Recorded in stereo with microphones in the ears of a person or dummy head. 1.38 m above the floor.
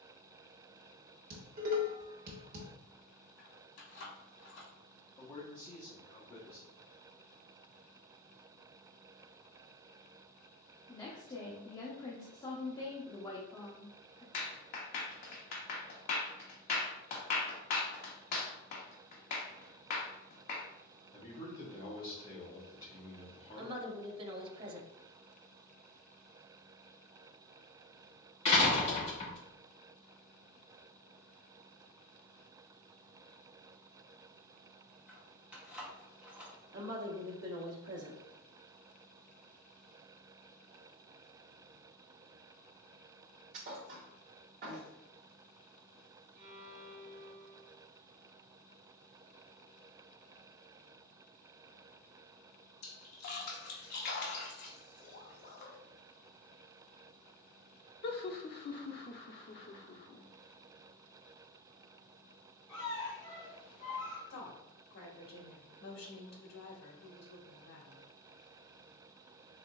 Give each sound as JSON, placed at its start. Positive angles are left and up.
{"t": 1.3, "sound": "dishes clattering", "side_deg": -50, "distance_m": 1.0}
{"t": 3.4, "sound": "keys jangling", "side_deg": 70, "distance_m": 2.0}
{"t": 5.2, "sound": "a man speaking", "side_deg": 20, "distance_m": 0.9}
{"t": 10.9, "sound": "a woman speaking", "side_deg": 20, "distance_m": 0.9}
{"t": 14.3, "sound": "a clap", "side_deg": 50, "distance_m": 0.9}
{"t": 21.1, "sound": "a man speaking", "side_deg": 30, "distance_m": 1.9}
{"t": 23.6, "sound": "a woman speaking", "side_deg": -25, "distance_m": 0.7}
{"t": 28.4, "sound": "a door slam", "side_deg": 30, "distance_m": 1.3}
{"t": 35.1, "sound": "keys jangling", "side_deg": -5, "distance_m": 0.7}
{"t": 36.7, "sound": "a woman speaking", "side_deg": -70, "distance_m": 1.1}
{"t": 43.5, "sound": "a thud", "side_deg": -45, "distance_m": 0.9}
{"t": 46.4, "sound": "a violin", "side_deg": -60, "distance_m": 1.5}
{"t": 52.8, "sound": "a splash", "side_deg": 55, "distance_m": 0.8}
{"t": 58.0, "sound": "laughter", "side_deg": 55, "distance_m": 0.7}
{"t": 62.7, "sound": "a squeak", "side_deg": 15, "distance_m": 1.3}
{"t": 64.3, "sound": "a woman speaking", "side_deg": 70, "distance_m": 1.3}